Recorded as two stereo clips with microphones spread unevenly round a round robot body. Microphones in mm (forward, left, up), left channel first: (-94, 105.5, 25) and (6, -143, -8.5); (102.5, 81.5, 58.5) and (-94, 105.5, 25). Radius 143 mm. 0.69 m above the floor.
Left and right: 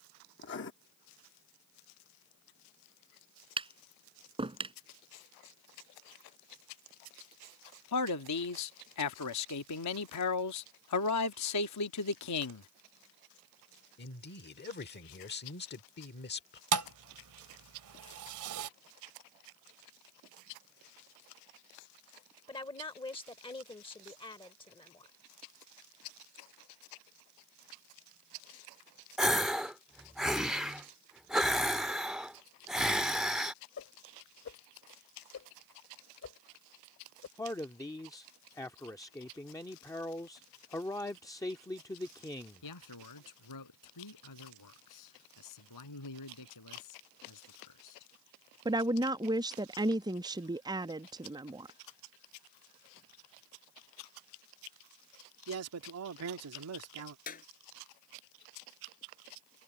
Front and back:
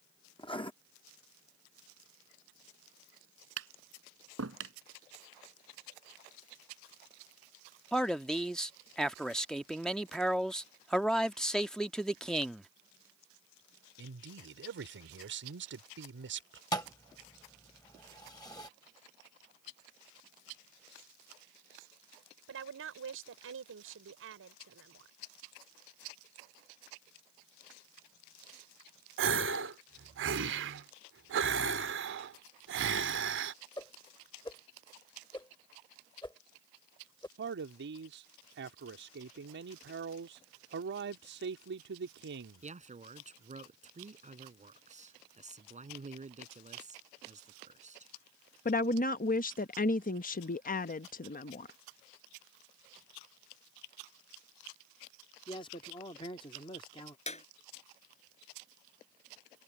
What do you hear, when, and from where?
0.4 s writing: 60° left
3.6 s tapping: 140° right
7.9 s a man speaking: 85° left
14.0 s a man speaking: 165° left
16.7 s a thud: 85° right
22.5 s a woman speaking: 175° right
29.2 s a gasp: 155° right
33.8 s a whoosh: 60° left
37.4 s a man speaking: 170° right
42.6 s a man speaking: 120° left
48.6 s a woman speaking: 20° right
55.5 s a man speaking: 80° right
57.3 s a clap: 50° left